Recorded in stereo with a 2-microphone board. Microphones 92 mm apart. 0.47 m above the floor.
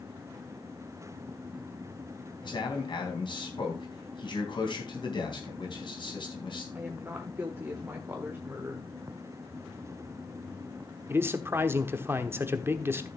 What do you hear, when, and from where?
2.4 s a man speaking: 60° left (ahead or behind), 3.5 m
6.8 s a woman speaking: 25° right (ahead or behind), 1.3 m
11.1 s a man speaking: 25° right (ahead or behind), 0.9 m